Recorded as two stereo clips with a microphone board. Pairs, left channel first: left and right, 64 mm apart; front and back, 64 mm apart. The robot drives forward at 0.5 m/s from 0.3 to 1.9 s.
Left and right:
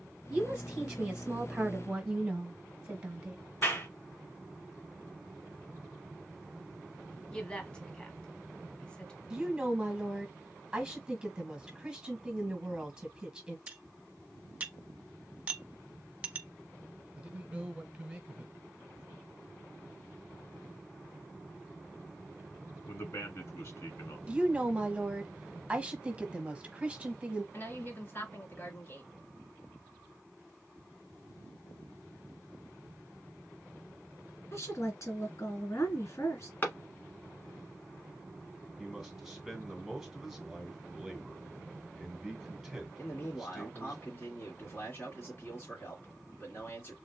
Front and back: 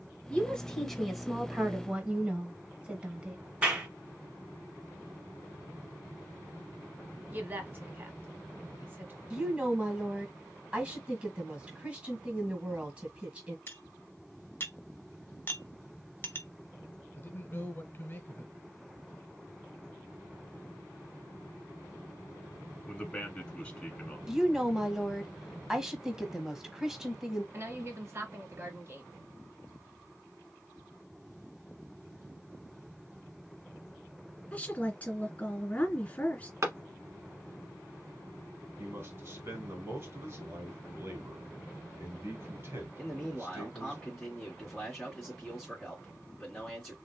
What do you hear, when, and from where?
0.3 s a woman speaking: 35° right, 1.2 m; by 3.4 s 150° right, 1.2 m
3.6 s a clap: 115° left, 1.9 m
7.3 s a woman speaking: 150° left, 1.1 m
9.3 s a woman speaking: 140° right, 1.4 m
13.7 s cutlery clinking: 30° right, 0.8 m
17.1 s a man speaking: 20° right, 1.4 m
22.9 s a man speaking: 70° left, 1.9 m
24.3 s a woman speaking: 110° right, 1.0 m
27.5 s a woman speaking: 135° left, 2.5 m
34.5 s a woman speaking: 65° left, 2 m
36.6 s a clap: 140° left, 1.3 m
38.8 s a man speaking: 175° right, 2 m
43.0 s a man speaking: 85° left, 2 m